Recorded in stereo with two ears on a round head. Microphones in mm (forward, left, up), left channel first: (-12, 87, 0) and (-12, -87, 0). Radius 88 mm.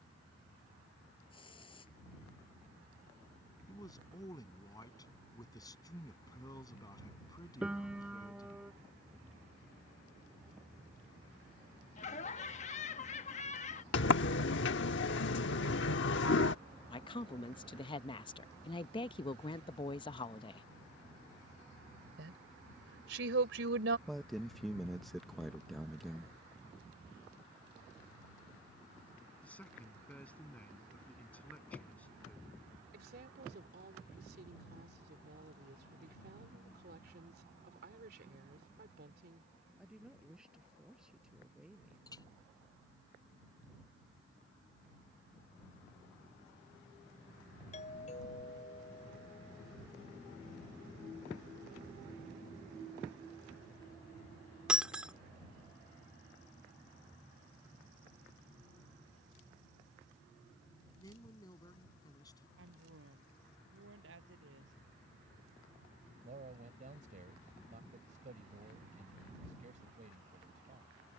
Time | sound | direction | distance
1.3 | a hiss | 30° left (ahead or behind) | ?
3.7 | a man speaking | 20° left (ahead or behind) | ?
7.6 | a piano | 5° right (ahead or behind) | ?
12.0 | laughter | 35° left (ahead or behind) | ?
13.9 | a sliding door | 70° left (ahead or behind) | ?
16.9 | a woman speaking | 25° left (ahead or behind) | ?
22.2 | a woman speaking | 65° right (ahead or behind) | ?
24.1 | a man speaking | centre (ahead or behind) | ?
29.4 | a man speaking | 10° left (ahead or behind) | ?
32.9 | a woman speaking | 50° right (ahead or behind) | ?
39.8 | a woman speaking | 5° right (ahead or behind) | ?
42.1 | a clink | 20° left (ahead or behind) | ?
47.7 | a doorbell | 40° left (ahead or behind) | ?
54.7 | breaking glass | 5° right (ahead or behind) | ?
61.0 | a woman speaking | 20° left (ahead or behind) | ?
62.6 | a woman speaking | 75° right (ahead or behind) | ?
66.2 | a man speaking | 45° right (ahead or behind) | ?